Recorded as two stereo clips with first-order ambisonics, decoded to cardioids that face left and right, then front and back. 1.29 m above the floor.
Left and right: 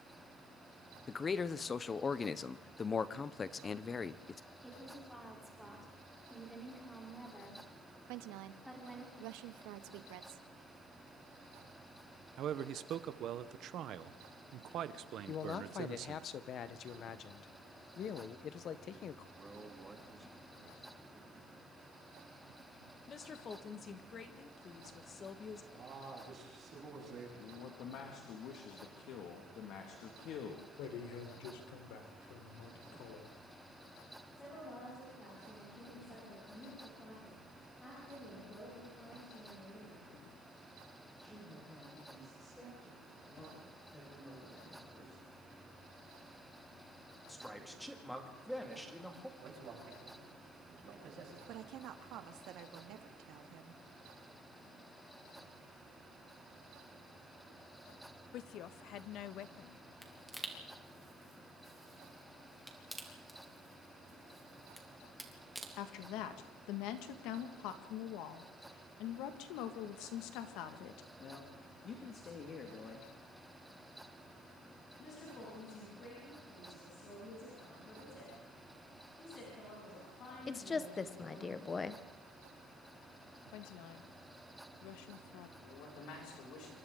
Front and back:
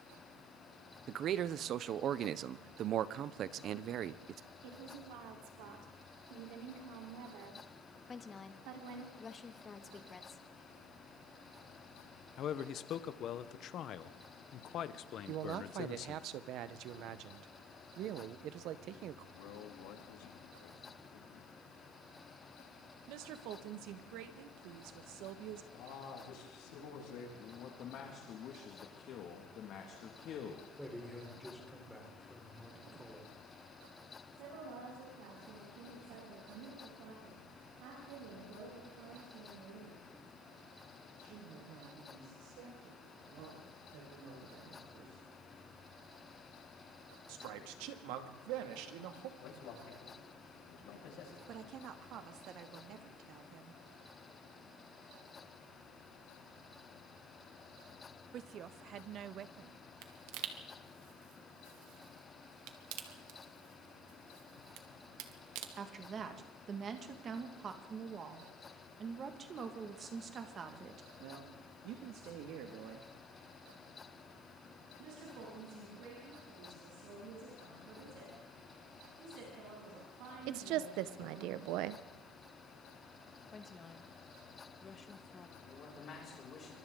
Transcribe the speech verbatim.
The greater the social organism, the more complex and varied its... It was a wild spot, even in calm weather. twenty-nine. But when Russian France regrets. However, he spoke up well at the trial, and quite explained Bernard's You will not find innocence. It half so bad as you imagined. Really, it is like taking a... Mister Fulton seemed greatly pleased with Sylvia's... Ah, this is civilization. What the master wishes to kill, the master kills. But he had just come back from Monte Carlo. Several laws of fashion are keeping separate from the department. After the broken times in the room. Stripes Chipmunk vanished in a hopeless lie. But I cannot promise that I will never tell him. Frithiof had no weapon. After that, the man took down the pot from the wall and rubbed him over with some stuff out of it. Well, you can stay here, boy. Mister Fulton seemed greatly pleased with Sylvia's account of his head. He said Philip was a fine... It's just this, my dear boy. twenty-nine. Russian flag. What the master wishes.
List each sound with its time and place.
1.1 s a man speaking: 150° left, 0.6 m
4.6 s a woman speaking: 175° left, 3.5 m
8.1 s a woman speaking: 70° right, 1.2 m
12.4 s a man speaking: 45° right, 0.9 m
15.3 s a man speaking: 145° left, 0.9 m
19.4 s a man speaking: 10° right, 3 m
23.1 s a woman speaking: 155° left, 1.6 m
25.7 s a man speaking: 25° right, 9 m
27.4 s a man speaking: 50° left, 2.0 m
30.8 s a man speaking: 90° left, 3.5 m
34.3 s a woman speaking: 165° left, 8 m
41.2 s a woman speaking: 170° left, 5 m
47.3 s a man speaking: straight behind, 2 m
49.4 s a man speaking: 35° right, 9 m
51.5 s a woman speaking: 130° right, 1.7 m
58.3 s a woman speaking: 130° left, 0.7 m
60.0 s a pop: straight behind, 1.9 m
65.8 s a woman speaking: 115° left, 1.7 m
71.2 s a man speaking: 150° left, 1.9 m
75.0 s a woman speaking: 145° left, 9 m
80.5 s a woman speaking: 160° left, 0.9 m
83.5 s a woman speaking: 70° left, 1.4 m
85.6 s a man speaking: 60° left, 6.5 m